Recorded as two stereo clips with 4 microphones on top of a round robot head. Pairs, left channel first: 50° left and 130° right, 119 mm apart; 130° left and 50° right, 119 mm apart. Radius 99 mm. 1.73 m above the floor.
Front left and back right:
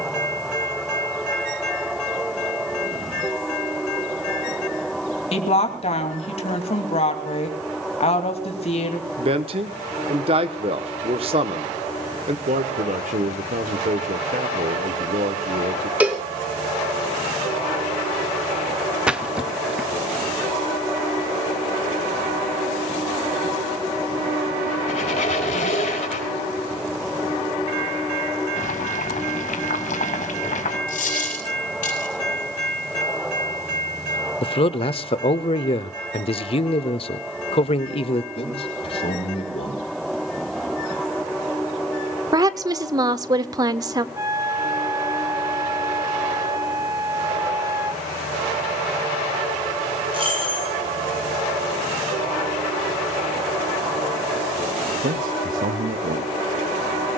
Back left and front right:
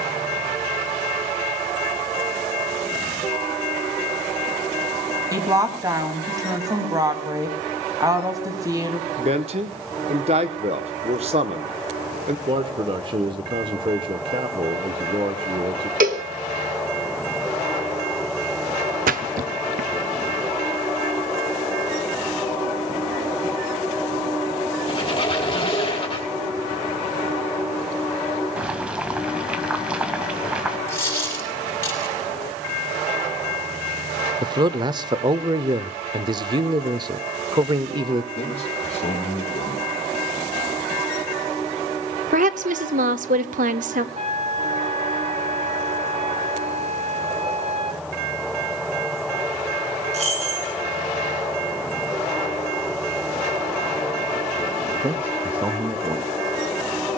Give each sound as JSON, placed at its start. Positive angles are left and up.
{"t": 5.3, "sound": "a woman speaking", "azimuth_deg": 10, "distance_m": 3.0}
{"t": 9.2, "sound": "a man speaking", "azimuth_deg": -90, "distance_m": 0.9}
{"t": 12.5, "sound": "a man speaking", "azimuth_deg": -105, "distance_m": 1.0}
{"t": 16.0, "sound": "a cowbell", "azimuth_deg": -55, "distance_m": 1.1}
{"t": 19.1, "sound": "a splash", "azimuth_deg": -50, "distance_m": 0.6}
{"t": 24.9, "sound": "a squeak", "azimuth_deg": 80, "distance_m": 5.0}
{"t": 28.6, "sound": "boiling", "azimuth_deg": 30, "distance_m": 2.0}
{"t": 30.9, "sound": "a dropped coin", "azimuth_deg": 60, "distance_m": 6.5}
{"t": 34.4, "sound": "a man speaking", "azimuth_deg": 5, "distance_m": 0.8}
{"t": 38.4, "sound": "a man speaking", "azimuth_deg": 90, "distance_m": 4.0}
{"t": 42.3, "sound": "a woman speaking", "azimuth_deg": -70, "distance_m": 0.8}
{"t": 44.1, "sound": "a flute", "azimuth_deg": -70, "distance_m": 1.2}
{"t": 50.1, "sound": "keys jangling", "azimuth_deg": -85, "distance_m": 6.0}
{"t": 55.0, "sound": "a man speaking", "azimuth_deg": -125, "distance_m": 0.8}